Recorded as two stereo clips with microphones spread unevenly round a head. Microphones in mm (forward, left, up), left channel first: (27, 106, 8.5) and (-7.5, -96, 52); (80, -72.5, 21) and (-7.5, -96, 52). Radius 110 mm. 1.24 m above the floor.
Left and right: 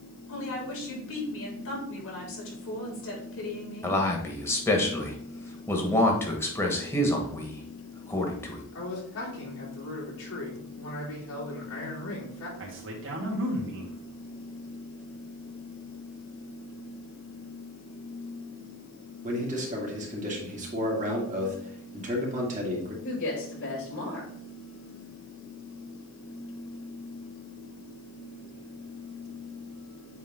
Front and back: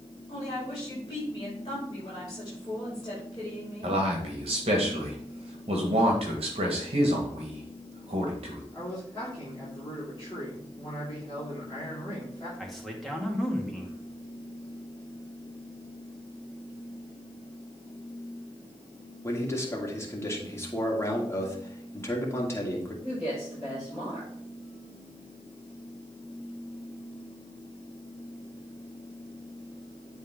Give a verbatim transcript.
Only I wish you'd beat me and thump me when I'm such a fool instead of pitying me. Calliope, especially, was wont to express his ennui according to it. I was hacking at the root of a tree when I beheld an iron ring fastened. I slid down a moonbeam. When he discovered his condition, he swore a round oath and turned upon Teddy. Who gets the best mark?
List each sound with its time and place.
0.3 s a woman speaking: 75° left, 3.5 m
3.8 s a man speaking: 155° left, 1.6 m
8.7 s a man speaking: 85° left, 3.5 m
12.6 s a man speaking: 70° right, 2.5 m
19.2 s a man speaking: 45° right, 2.5 m
23.0 s a woman speaking: 110° left, 4.5 m